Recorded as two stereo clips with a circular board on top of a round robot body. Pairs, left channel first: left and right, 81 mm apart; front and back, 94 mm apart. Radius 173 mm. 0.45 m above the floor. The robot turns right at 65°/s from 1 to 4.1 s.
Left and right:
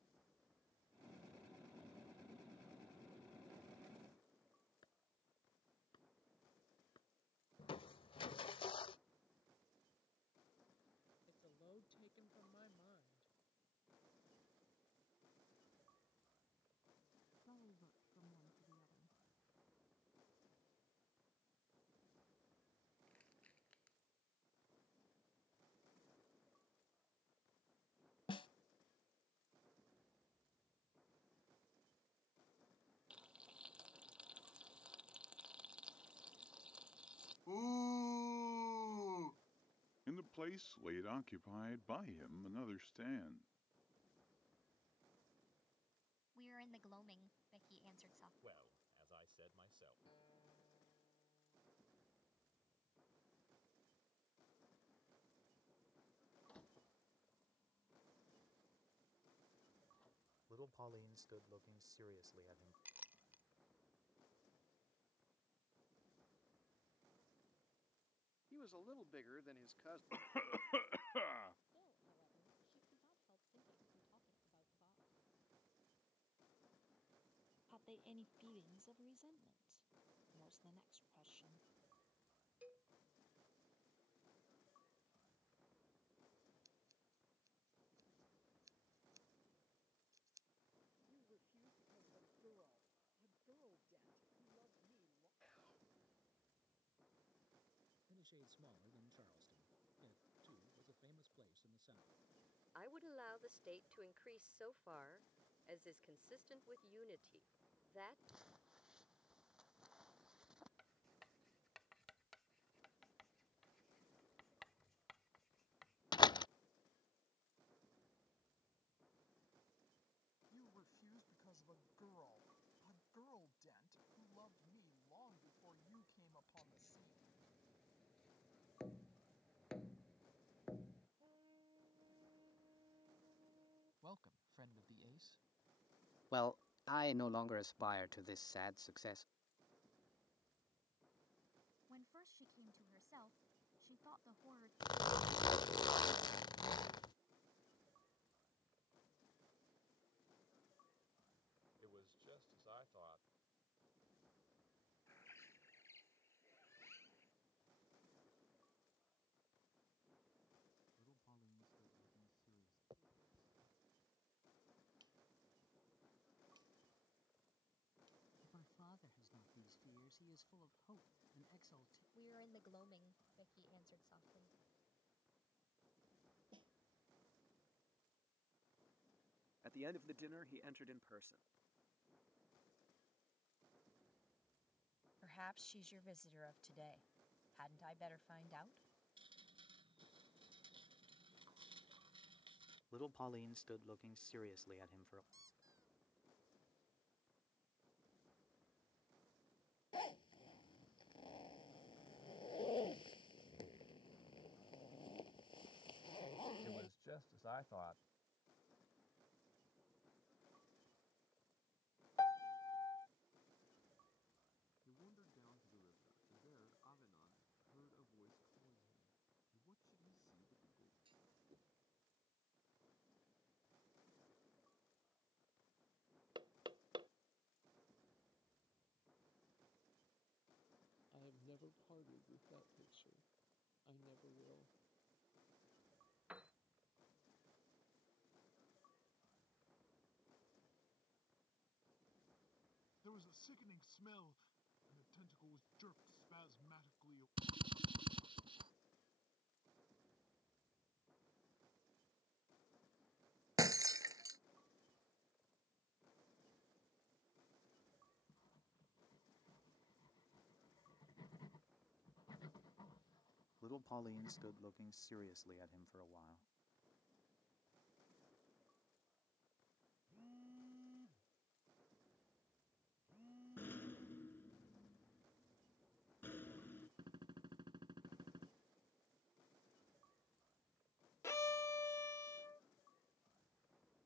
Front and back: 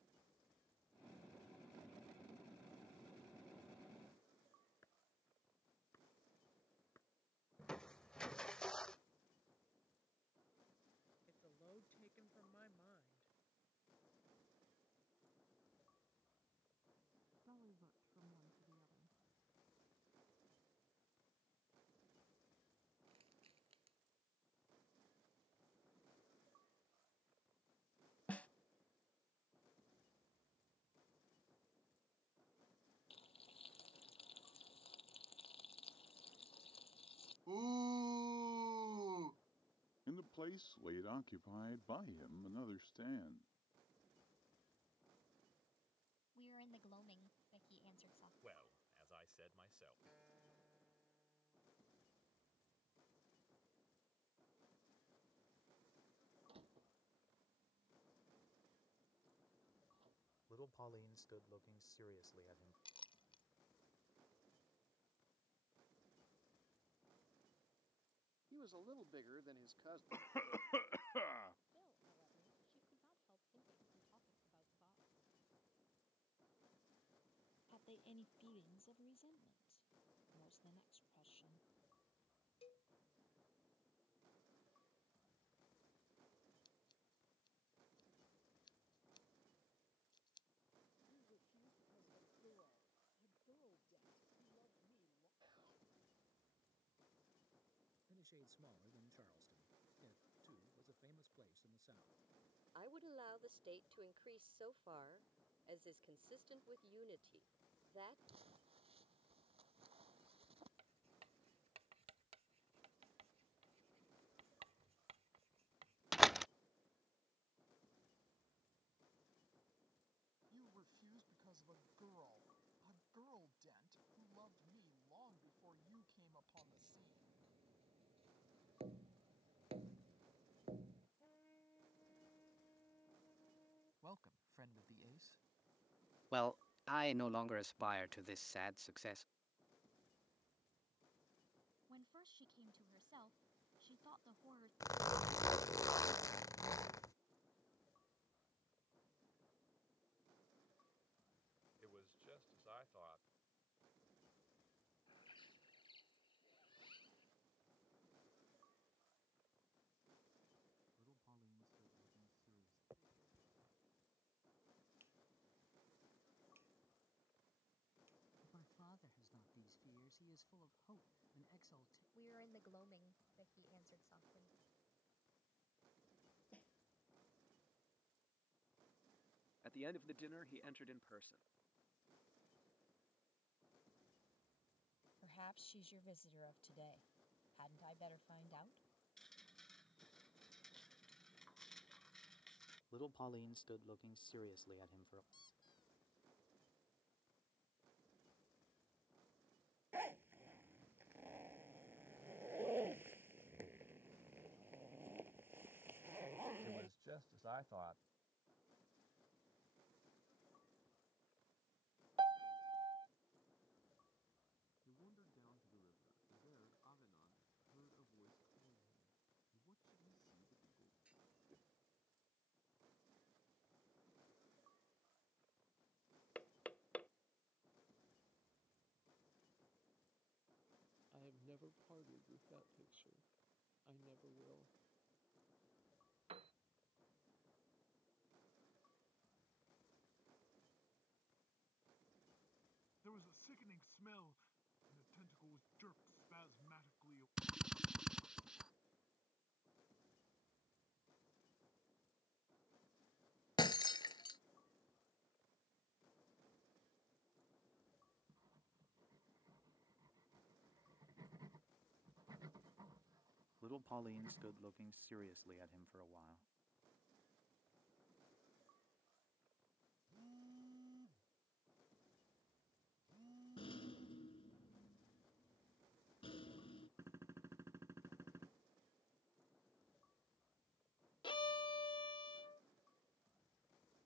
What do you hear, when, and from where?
4.8 s chopping: 65° left
7.6 s crushing: 85° left
11.3 s a woman speaking: 75° left
17.4 s a woman speaking: 125° left
23.1 s crushing: 165° left
28.3 s a snare drum: 75° left
33.1 s frying: 10° right
37.5 s a shout: 140° left
40.1 s a man speaking: 10° left
46.4 s a woman speaking: straight ahead
48.4 s a man speaking: 100° right
50.0 s a guitar: 95° left
56.5 s a door slam: 170° left
60.5 s a man speaking: 50° right
62.9 s a clink: 20° right
68.5 s a man speaking: 165° left
70.1 s a cough: 45° left
71.7 s a woman speaking: 85° left
77.7 s a woman speaking: 5° right
82.6 s a cowbell: 15° right
86.7 s scissors: 40° right
91.1 s a woman speaking: 25° right
95.4 s whispering: 170° left
98.1 s a man speaking: 125° right
102.8 s a woman speaking: 165° right
108.3 s crumpling: 170° right
110.8 s writing: straight behind
116.1 s a door slam: 95° left
120.5 s a woman speaking: 140° left
126.6 s tapping: 175° left
131.2 s a trumpet: 65° right
134.0 s a woman speaking: 125° right
136.3 s a man speaking: 90° left
141.9 s a woman speaking: 140° right
144.8 s a zipper: 55° left
151.8 s a man speaking: 105° right
155.1 s a bird: 35° left
161.0 s a man speaking: 125° left
162.9 s a finger snap: 115° right
168.4 s a man speaking: 50° left
172.1 s a woman speaking: 60° left
176.5 s a snare drum: 75° right
179.6 s a man speaking: 60° right
185.2 s a woman speaking: 5° left
189.2 s dripping: 85° right
192.9 s a man speaking: 15° left
195.3 s a squeak: 40° right
199.9 s a zipper: 110° left
206.6 s a man speaking: 135° left
212.2 s a piano: 145° left
214.8 s a man speaking: 45° left
221.1 s a clunk: 100° right
226.3 s knocking: 75° right
231.1 s a woman speaking: 105° left
236.3 s a piano: 165° right
243.0 s a man speaking: 70° left
247.4 s a drill: 95° right
253.6 s breaking glass: 40° right
258.3 s writing: 130° left
263.6 s a man speaking: 115° left
270.1 s a phone buzzing: 150° right
273.6 s a rattle: 25° left
277.0 s a gunshot: 120° right
281.2 s a violin: 35° left